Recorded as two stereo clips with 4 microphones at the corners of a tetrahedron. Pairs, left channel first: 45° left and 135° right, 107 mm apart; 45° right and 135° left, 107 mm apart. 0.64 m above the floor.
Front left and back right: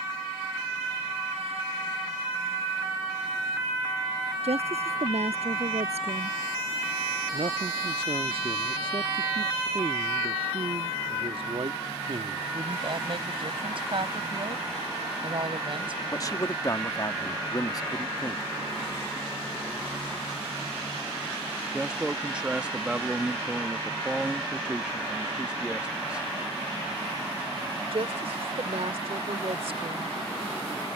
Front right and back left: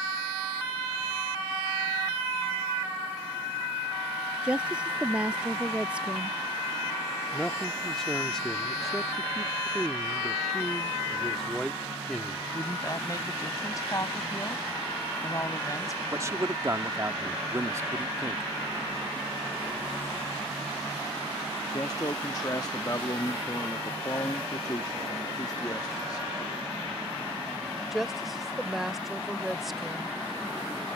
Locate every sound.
4.4 s a woman speaking: 145° right
7.3 s a man speaking: 130° right
12.5 s a woman speaking: 100° right
16.1 s a man speaking: 85° left
21.7 s a man speaking: 60° right
27.9 s a woman speaking: 135° right